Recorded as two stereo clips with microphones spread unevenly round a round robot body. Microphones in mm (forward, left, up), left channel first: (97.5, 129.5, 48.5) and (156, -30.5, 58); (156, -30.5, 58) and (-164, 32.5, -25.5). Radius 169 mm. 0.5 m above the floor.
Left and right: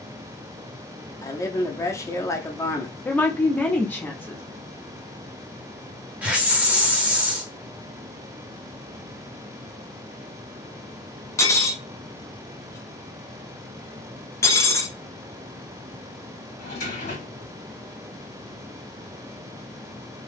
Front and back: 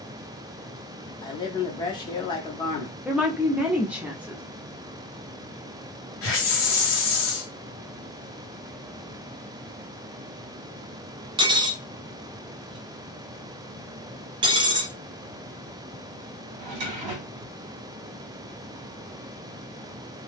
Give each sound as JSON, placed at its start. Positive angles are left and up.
{"t": 1.2, "sound": "a man speaking", "azimuth_deg": 85, "distance_m": 0.8}
{"t": 3.0, "sound": "a woman speaking", "azimuth_deg": 160, "distance_m": 0.6}
{"t": 6.2, "sound": "a hiss", "azimuth_deg": 10, "distance_m": 1.1}
{"t": 11.4, "sound": "cutlery clinking", "azimuth_deg": 160, "distance_m": 0.5}
{"t": 16.6, "sound": "a drawer", "azimuth_deg": 150, "distance_m": 1.7}